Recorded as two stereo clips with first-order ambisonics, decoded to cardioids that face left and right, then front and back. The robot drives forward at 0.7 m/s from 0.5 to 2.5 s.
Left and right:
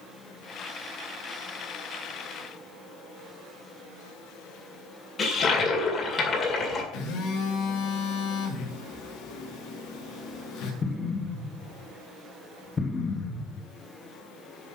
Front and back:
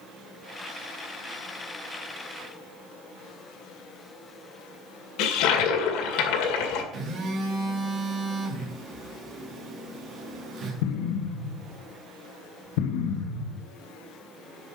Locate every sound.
5.2 s a toilet flushing: 20° left, 2 m
6.9 s a phone buzzing: 130° left, 2.5 m
10.8 s an explosion: 15° left, 0.9 m